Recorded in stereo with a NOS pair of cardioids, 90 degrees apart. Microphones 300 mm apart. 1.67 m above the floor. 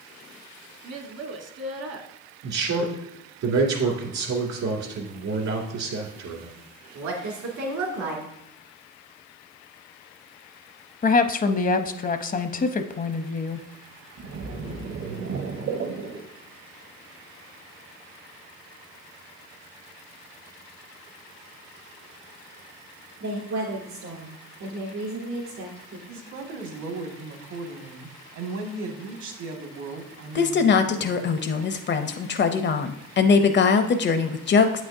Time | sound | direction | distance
0.8 | a woman speaking | 55° right | 1.5 m
2.4 | a man speaking | 65° right | 2.5 m
7.0 | a woman speaking | 65° right | 2 m
11.0 | a woman speaking | 30° left | 0.6 m
14.2 | a splash | 60° right | 1.1 m
23.2 | a woman speaking | 65° right | 2.5 m
26.1 | a woman speaking | 65° right | 1.9 m
30.4 | a woman speaking | 40° left | 0.5 m